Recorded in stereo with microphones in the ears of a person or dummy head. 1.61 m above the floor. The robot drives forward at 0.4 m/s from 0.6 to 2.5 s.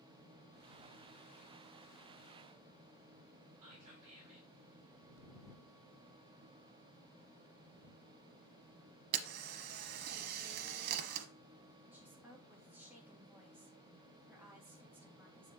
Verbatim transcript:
She spoke with shaken voice, her eyes fixed on Marcus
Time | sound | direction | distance
3.6 | whispering | 25° right (ahead or behind) | 2.5 m
9.1 | a camera shutter | 55° right (ahead or behind) | 1.1 m
11.9 | a woman speaking | 10° right (ahead or behind) | 3 m